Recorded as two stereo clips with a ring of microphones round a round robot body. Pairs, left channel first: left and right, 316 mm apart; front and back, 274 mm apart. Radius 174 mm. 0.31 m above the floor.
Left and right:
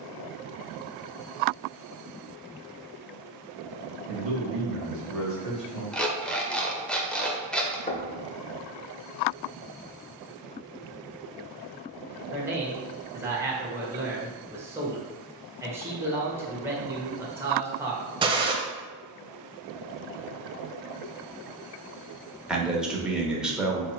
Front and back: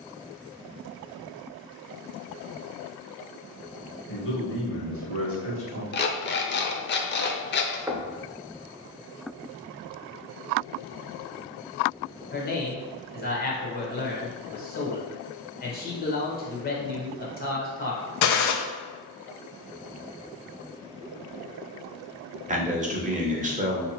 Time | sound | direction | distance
4.1 | a man speaking | 35° right | 1.8 m
5.9 | an alarm clock | 5° left | 0.7 m
7.9 | knocking | 110° left | 0.7 m
12.3 | a man speaking | 15° right | 1.3 m
18.2 | a gunshot | 15° right | 0.5 m
22.5 | a man speaking | 175° right | 0.9 m